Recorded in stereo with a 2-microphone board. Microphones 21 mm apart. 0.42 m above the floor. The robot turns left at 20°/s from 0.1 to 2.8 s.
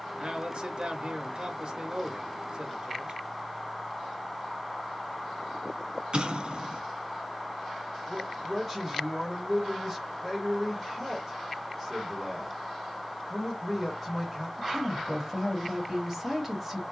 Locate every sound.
0.2 s a man speaking: 65° right, 1.3 m; by 3.2 s 120° right, 1.3 m
6.1 s an explosion: 50° right (ahead or behind), 1.0 m
8.1 s a man speaking: 15° right (ahead or behind), 1.6 m
14.6 s a woman speaking: 10° right (ahead or behind), 2 m